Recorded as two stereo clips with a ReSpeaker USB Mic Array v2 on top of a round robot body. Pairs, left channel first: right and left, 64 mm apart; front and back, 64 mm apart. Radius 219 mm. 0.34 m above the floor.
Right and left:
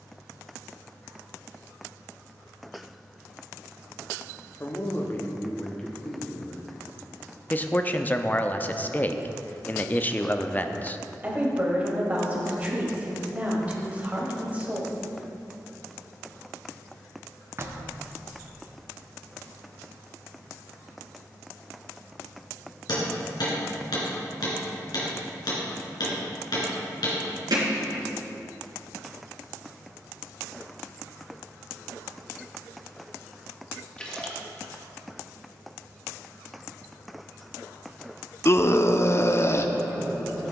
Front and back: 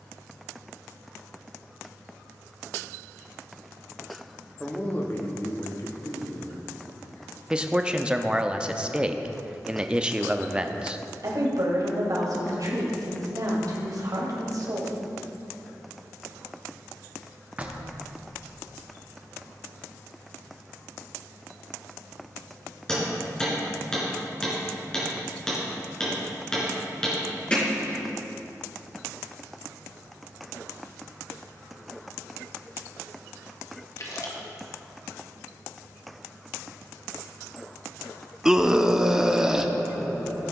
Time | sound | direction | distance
4.6 | a man speaking | 70° right | 1.6 m
7.5 | a man speaking | 120° right | 0.9 m
11.2 | a woman speaking | 155° left | 2.5 m
17.6 | knocking | 120° left | 1.3 m
22.9 | hammering | 80° right | 3.5 m
27.5 | hammering | 70° left | 3.5 m
34.0 | a splash | 20° right | 2.5 m
38.5 | a scream | 105° right | 1.1 m